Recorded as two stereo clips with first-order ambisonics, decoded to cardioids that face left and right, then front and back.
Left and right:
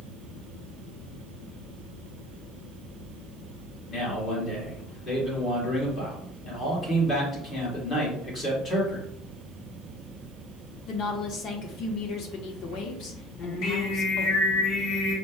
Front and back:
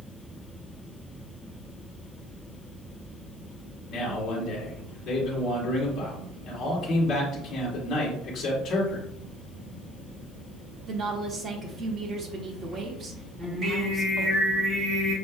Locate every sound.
3.9 s a man speaking: 45° left, 1.5 m
10.9 s a woman speaking: 120° left, 0.9 m
13.4 s singing: 120° left, 1.4 m